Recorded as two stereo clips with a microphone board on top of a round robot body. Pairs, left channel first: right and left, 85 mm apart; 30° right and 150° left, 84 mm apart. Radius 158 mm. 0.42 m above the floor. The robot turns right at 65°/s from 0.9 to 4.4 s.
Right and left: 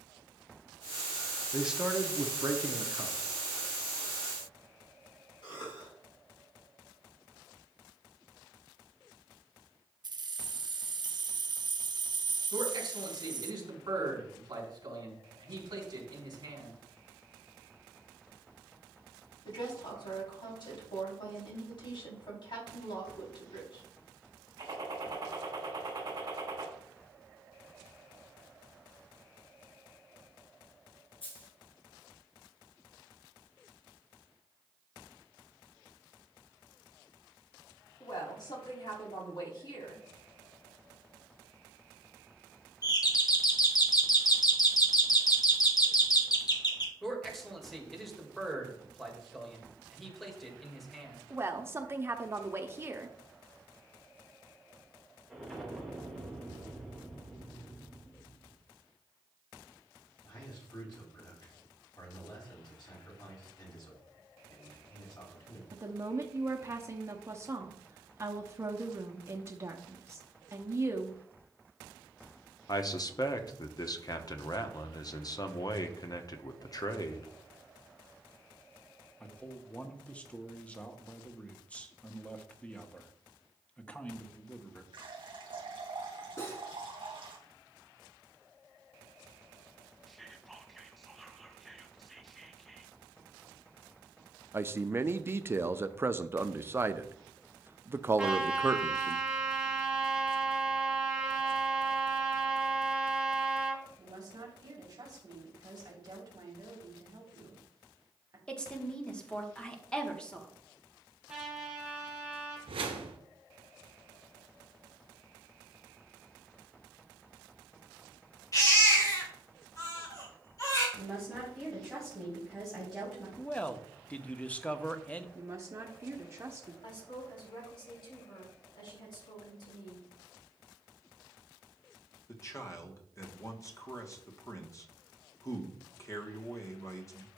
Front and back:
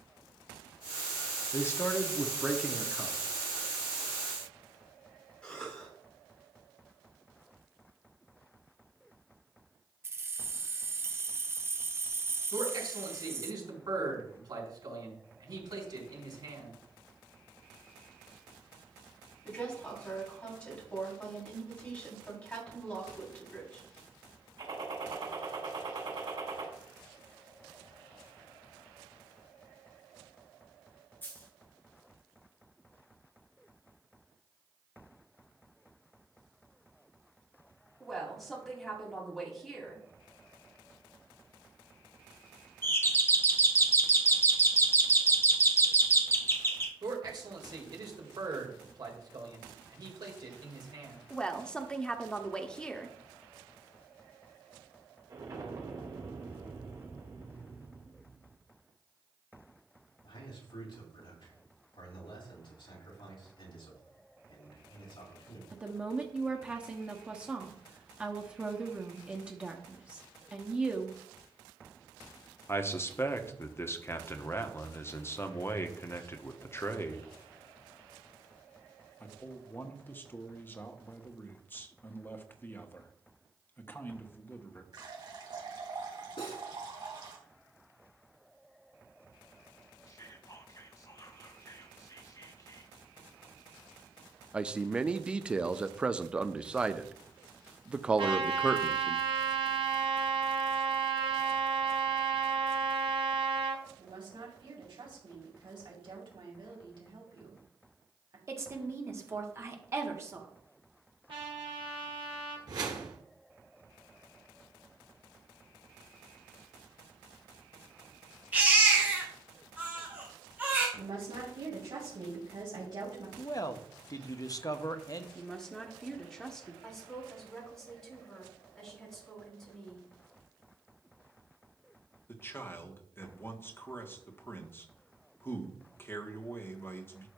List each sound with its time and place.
1.5 s a man speaking: 5° left, 1.3 m; by 3.2 s 110° left, 1.3 m
5.4 s a cough: 110° right, 5 m
10.0 s keys jangling: 95° left, 0.7 m
12.5 s a man speaking: 120° left, 4 m
19.4 s a woman speaking: 105° right, 4.5 m
24.6 s a gunshot: 130° left, 4.5 m
31.2 s a dropped coin: 100° right, 2 m
38.0 s a woman speaking: 120° right, 3.5 m
42.8 s a doorbell: 80° right, 1.6 m
47.0 s a man speaking: straight behind, 2.5 m
51.3 s a woman speaking: 45° left, 1.1 m
55.3 s an explosion: 175° right, 2.5 m
60.2 s a man speaking: 55° right, 4 m
65.7 s a woman speaking: 85° left, 1.2 m
72.7 s a man speaking: 80° right, 1.1 m
79.2 s a man speaking: 40° right, 1.4 m
84.9 s a running tap: 115° left, 2.5 m
86.4 s cutlery clinking: 40° right, 4.5 m
90.1 s whispering: straight ahead, 1.8 m
94.5 s a man speaking: 85° left, 0.7 m
98.2 s a trumpet: 170° left, 1.0 m
104.0 s a woman speaking: 130° left, 3 m
108.5 s a woman speaking: 165° right, 1.8 m
111.3 s a trumpet: 170° left, 2.5 m
112.7 s a whoosh: 105° left, 1.4 m
118.5 s a baby crying: 140° right, 4 m
121.0 s a woman speaking: straight behind, 3.5 m
123.4 s a man speaking: 25° right, 1.0 m
125.3 s a woman speaking: 55° left, 1.3 m
126.8 s a woman speaking: 115° right, 5 m
132.3 s a man speaking: 75° right, 1.6 m